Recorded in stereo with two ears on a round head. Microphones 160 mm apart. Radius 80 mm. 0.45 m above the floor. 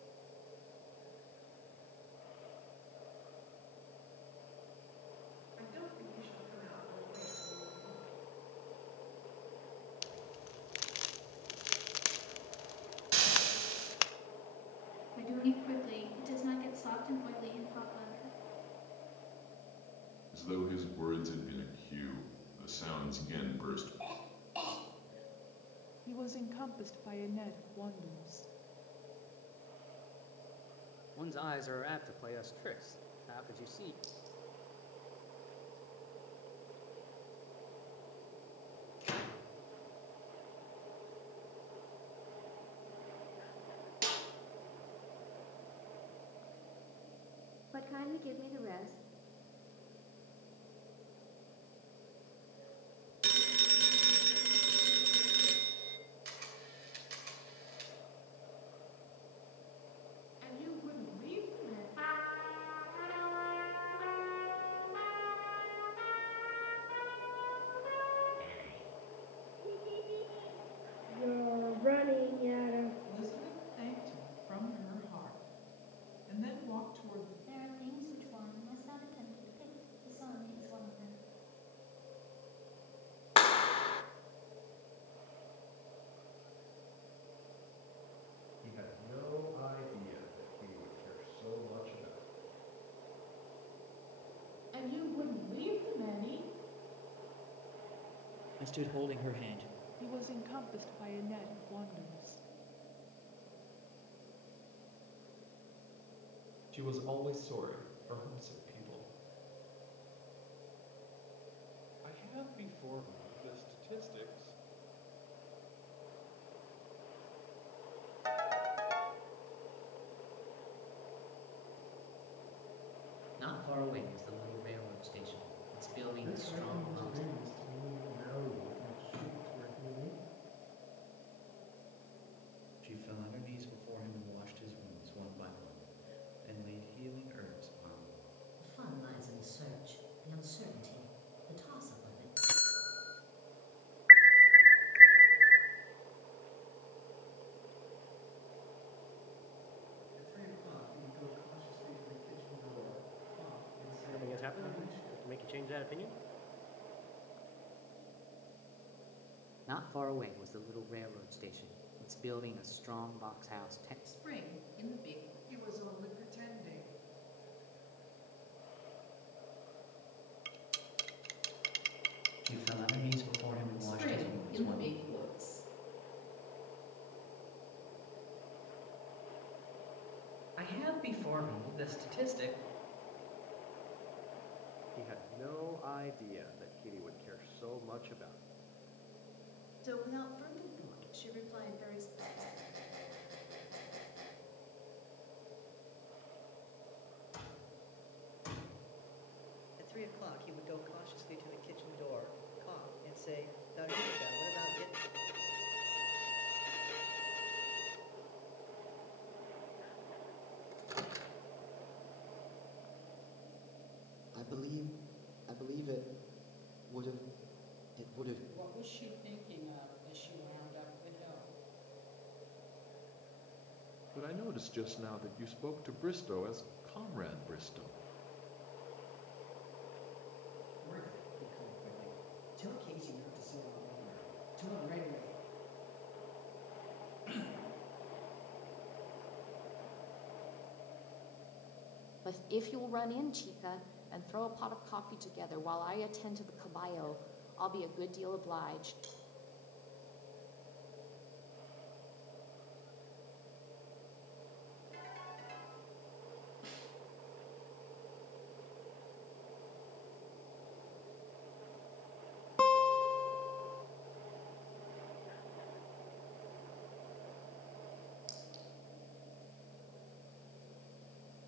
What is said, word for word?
By doing it quickly, it does not get soft and oily in potluck. As though his words had been a cue, the sounds again burst. He was encompassed by a net of wonders. One's eyes are apt to play us tricks. How could you see? But kindly give me the rest. Running out of... Elizabeth thanked him from her heart, and then walked toward the... There are things which one must not attempt to depict. The sun is one of them. He had no idea that he would care so much about it. And you wouldn't leave them any? I stood holding her hand. He was encompassed by a net of wonders. She was always sorry for homesick people. I have before me the statistics. Not far away is the little railroad station. Its buildings strong mountain. She fell on her knees before him and washed his wounds one by one, and laid healing herbs on them. The fun lies in the search, the uncertainty, the toss-up of it. At three o'clock, we go cautiously to the kitchen door, pop, and say... Something has happened to make you change that opinion? Not far away was the little railroad station. It's building a strong box house. Spring in the big. He was only pretending. She fell on her knees before him and washed his wounds in the big woods. I have before me the statistic. He had no idea that Kitty would care so much about it. So without further thought, she replied very At three o'clock, he would go cautiously to the kitchen door, cough, and say, Narushka, what about it? I believe, I believe it would have, it would have... What was she thinking of as she wound up the hill? But I noticed just now that you spoke to Bristow as Comrade Bristow. Worth it, he called quickly. Tell Casey not to sit on longer. Tell him right away. But if you'll run in, Chica, and throw a pot of coffee together while I attend to the caballo, I'll be a good deal obliged.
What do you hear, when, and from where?
5.6 s a woman speaking: 60° right (ahead or behind), 8 m
7.1 s a bell: 75° right (ahead or behind), 4.5 m
10.0 s a crack: 80° left, 0.5 m
13.1 s frying: 80° right, 1.2 m
15.2 s a woman speaking: 45° left (ahead or behind), 3.5 m
20.3 s a man speaking: 20° left (ahead or behind), 3.5 m
24.0 s a cough: 10° right (ahead or behind), 2.5 m
26.1 s a woman speaking: 15° left (ahead or behind), 0.8 m
31.2 s a man speaking: 20° left (ahead or behind), 0.9 m
34.0 s a clink: 40° right (ahead or behind), 3.5 m
39.0 s a gunshot: 30° left (ahead or behind), 3.5 m
44.0 s a snare drum: 50° right (ahead or behind), 4 m
47.7 s a woman speaking: 15° right (ahead or behind), 1.2 m
53.2 s a phone ringing: 50° right (ahead or behind), 1.1 m
56.2 s a camera shutter: 55° right (ahead or behind), 2.5 m
60.4 s a woman speaking: 65° left (ahead or behind), 4 m
62.0 s a trumpet: 80° left, 6.5 m
68.4 s a child speaking: 45° right (ahead or behind), 0.9 m
73.1 s a woman speaking: 75° left (ahead or behind), 4.5 m
77.5 s a woman speaking: 10° right (ahead or behind), 3.5 m
83.4 s a clap: 30° left (ahead or behind), 0.8 m
88.6 s a man speaking: 55° right (ahead or behind), 2.5 m
94.7 s a woman speaking: 25° right (ahead or behind), 3 m
98.6 s a man speaking: 35° right (ahead or behind), 0.9 m
100.0 s a woman speaking: 10° right (ahead or behind), 0.8 m
106.7 s a man speaking: 35° right (ahead or behind), 3 m
112.0 s a man speaking: 30° right (ahead or behind), 1.3 m
118.2 s a ringtone: 20° right (ahead or behind), 1.6 m
123.4 s a man speaking: 65° right (ahead or behind), 2.5 m
126.2 s a man speaking: 80° right, 6.5 m
129.1 s a thud: 85° right, 6.5 m
132.8 s a man speaking: 50° right (ahead or behind), 2.0 m
138.6 s a woman speaking: 65° right (ahead or behind), 2.5 m
142.4 s a bell: 10° left (ahead or behind), 0.5 m
144.1 s an alarm: 5° right (ahead or behind), 1.0 m
150.2 s a man speaking: 80° right, 8 m
154.1 s a man speaking: 10° left (ahead or behind), 0.8 m
159.7 s a man speaking: 15° right (ahead or behind), 0.9 m
164.1 s a woman speaking: 65° left (ahead or behind), 3 m
165.5 s a woman speaking: 60° right (ahead or behind), 3.5 m
170.4 s cutlery clinking: 55° right (ahead or behind), 0.5 m
172.4 s a man speaking: 70° left (ahead or behind), 3 m
173.8 s a woman speaking: 75° left (ahead or behind), 8 m
180.6 s a man speaking: 55° right (ahead or behind), 2.5 m
185.0 s a man speaking: 10° right (ahead or behind), 0.8 m
189.8 s a woman speaking: 65° left (ahead or behind), 3 m
192.2 s a squeak: 90° right, 6 m
197.3 s an alarm clock: 70° left (ahead or behind), 9 m
199.8 s a man speaking: 45° left (ahead or behind), 1.6 m
203.9 s a violin: 10° left (ahead or behind), 0.5 m
210.7 s a microwave: 15° right (ahead or behind), 0.9 m
214.3 s a man speaking: 25° right (ahead or behind), 1.5 m
218.5 s a woman speaking: 35° right (ahead or behind), 2 m
224.2 s a man speaking: 5° right (ahead or behind), 0.8 m
230.8 s a man speaking: 65° left (ahead or behind), 8.5 m
237.3 s throat clearing: 75° left (ahead or behind), 4 m
242.2 s a woman speaking: 25° left (ahead or behind), 0.9 m
249.0 s chewing: 65° right (ahead or behind), 4 m
254.9 s a ringtone: 55° right (ahead or behind), 5.5 m
256.6 s a snare drum: 65° right (ahead or behind), 3.5 m
262.6 s a guitar: 5° left (ahead or behind), 0.5 m
268.3 s a clink: 45° right (ahead or behind), 3.5 m